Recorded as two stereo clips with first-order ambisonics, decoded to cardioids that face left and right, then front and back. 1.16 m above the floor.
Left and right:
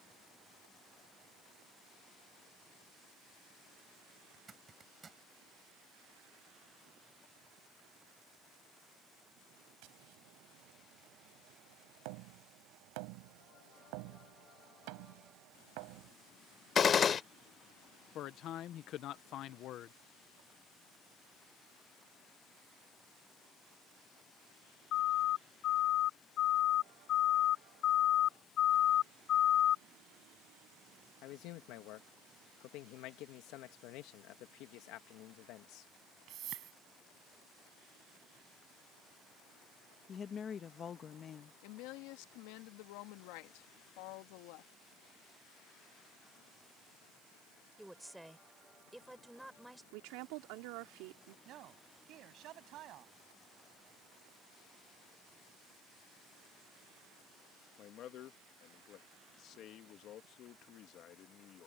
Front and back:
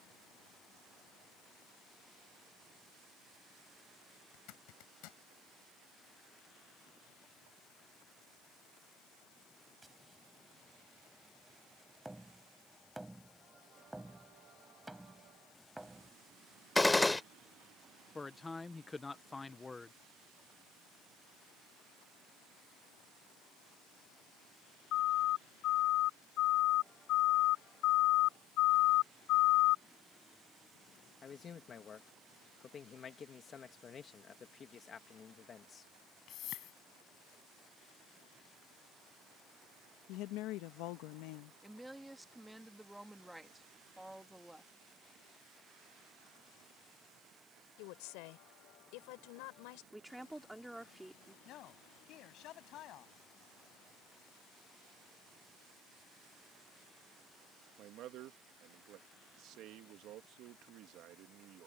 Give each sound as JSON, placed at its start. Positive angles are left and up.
{"t": 4.3, "sound": "a zipper", "azimuth_deg": -20}
{"t": 9.8, "sound": "tapping", "azimuth_deg": -95}
{"t": 16.8, "sound": "a gunshot", "azimuth_deg": 70}
{"t": 18.1, "sound": "a man speaking", "azimuth_deg": 70}
{"t": 24.9, "sound": "a siren", "azimuth_deg": 45}
{"t": 31.2, "sound": "a man speaking", "azimuth_deg": 65}
{"t": 36.3, "sound": "a whoosh", "azimuth_deg": -45}
{"t": 40.1, "sound": "a woman speaking", "azimuth_deg": 25}
{"t": 41.6, "sound": "a woman speaking", "azimuth_deg": 90}
{"t": 47.8, "sound": "a woman speaking", "azimuth_deg": -5}
{"t": 49.9, "sound": "a woman speaking", "azimuth_deg": -90}
{"t": 51.5, "sound": "a man speaking", "azimuth_deg": -45}
{"t": 57.8, "sound": "a man speaking", "azimuth_deg": 140}